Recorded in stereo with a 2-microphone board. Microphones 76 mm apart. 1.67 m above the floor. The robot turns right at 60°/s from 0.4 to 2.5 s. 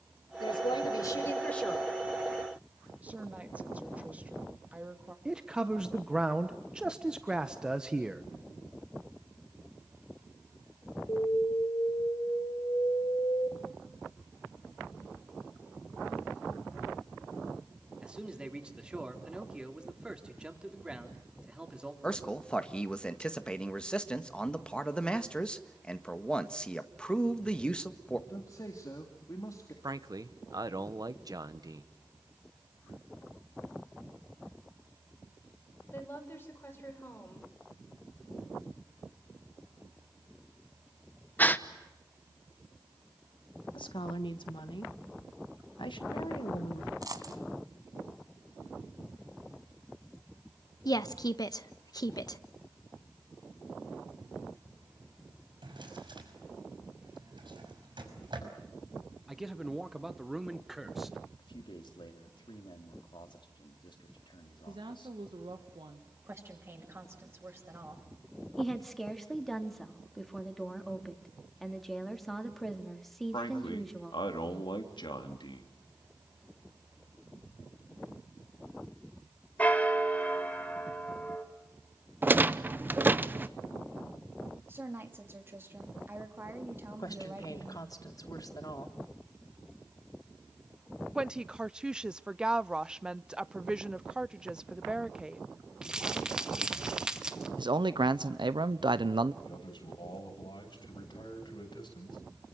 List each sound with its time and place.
0.4 s a woman speaking: 95° left, 4.5 m; by 1.9 s straight behind, 4.5 m
3.0 s a woman speaking: 15° right (ahead or behind), 3 m
5.2 s a man speaking: 10° right (ahead or behind), 1.2 m
11.1 s an alarm: 45° left (ahead or behind), 3.5 m
18.0 s a man speaking: 10° right (ahead or behind), 4 m
22.0 s a man speaking: 10° left (ahead or behind), 1.7 m
28.3 s a man speaking: 40° left (ahead or behind), 3 m
29.8 s a man speaking: 50° right (ahead or behind), 1.4 m
35.9 s a woman speaking: 25° left (ahead or behind), 6 m
41.4 s a gasp: 25° left (ahead or behind), 1.1 m
43.7 s a woman speaking: 85° left, 2 m
47.0 s a dropped coin: 50° right (ahead or behind), 2.5 m
50.9 s a woman speaking: 50° left (ahead or behind), 1.3 m
55.6 s a drawer: 75° right (ahead or behind), 5.5 m
59.3 s a man speaking: 5° right (ahead or behind), 1.4 m
61.4 s a man speaking: 75° left (ahead or behind), 4 m
64.7 s a woman speaking: 75° right (ahead or behind), 2 m
66.3 s a woman speaking: 30° right (ahead or behind), 7 m
68.6 s a woman speaking: 5° left (ahead or behind), 3 m
73.3 s a man speaking: 70° left (ahead or behind), 3.5 m
79.6 s a bell: 20° left (ahead or behind), 4 m
82.2 s a rattle: 25° right (ahead or behind), 0.7 m
84.7 s a woman speaking: 30° right (ahead or behind), 3 m
87.0 s a woman speaking: 50° left (ahead or behind), 3.5 m
91.2 s a woman speaking: 10° right (ahead or behind), 0.5 m
95.8 s keys jangling: 10° right (ahead or behind), 1.7 m
97.6 s a man speaking: 75° right (ahead or behind), 0.8 m
99.4 s a man speaking: 65° left (ahead or behind), 8 m